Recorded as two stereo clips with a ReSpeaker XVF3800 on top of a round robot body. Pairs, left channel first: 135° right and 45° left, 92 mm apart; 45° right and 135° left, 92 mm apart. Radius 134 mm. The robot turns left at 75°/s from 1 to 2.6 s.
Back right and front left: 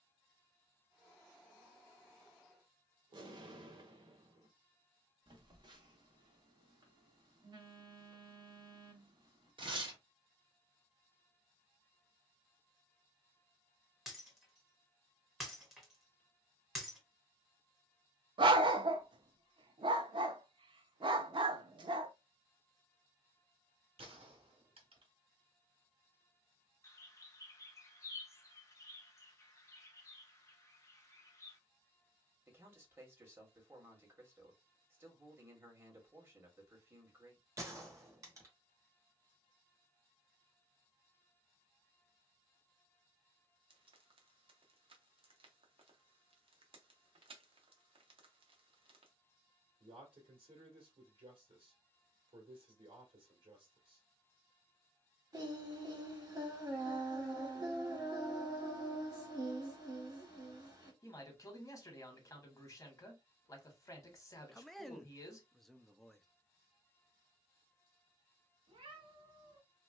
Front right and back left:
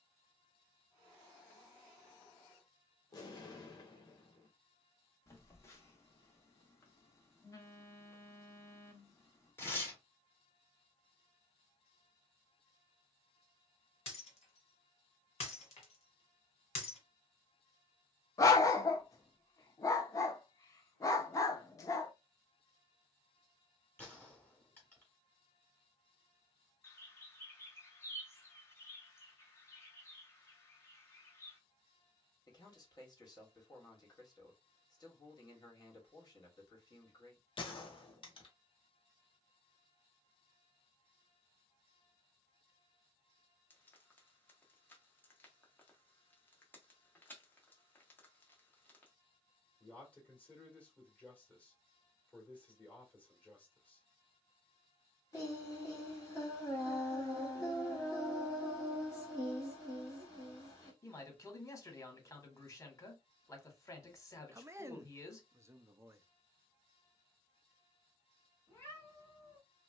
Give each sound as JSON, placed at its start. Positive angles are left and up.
{"t": 3.1, "sound": "an explosion", "azimuth_deg": 5, "distance_m": 0.7}
{"t": 5.3, "sound": "a phone buzzing", "azimuth_deg": 10, "distance_m": 1.1}
{"t": 9.6, "sound": "tearing paper", "azimuth_deg": 20, "distance_m": 1.6}
{"t": 14.1, "sound": "breaking glass", "azimuth_deg": -40, "distance_m": 1.1}
{"t": 18.4, "sound": "a dog barking", "azimuth_deg": 10, "distance_m": 0.5}
{"t": 24.0, "sound": "a gunshot", "azimuth_deg": 30, "distance_m": 1.5}
{"t": 26.8, "sound": "a bird", "azimuth_deg": -95, "distance_m": 1.1}
{"t": 32.5, "sound": "a man speaking", "azimuth_deg": -10, "distance_m": 2.0}
{"t": 37.6, "sound": "a gunshot", "azimuth_deg": -15, "distance_m": 1.0}
{"t": 43.7, "sound": "frying", "azimuth_deg": 25, "distance_m": 1.0}
{"t": 49.8, "sound": "a man speaking", "azimuth_deg": 30, "distance_m": 1.7}
{"t": 55.3, "sound": "singing", "azimuth_deg": 5, "distance_m": 2.0}
{"t": 61.0, "sound": "a man speaking", "azimuth_deg": -90, "distance_m": 1.5}
{"t": 64.5, "sound": "a man speaking", "azimuth_deg": 140, "distance_m": 0.6}
{"t": 68.7, "sound": "a cat meowing", "azimuth_deg": 15, "distance_m": 1.5}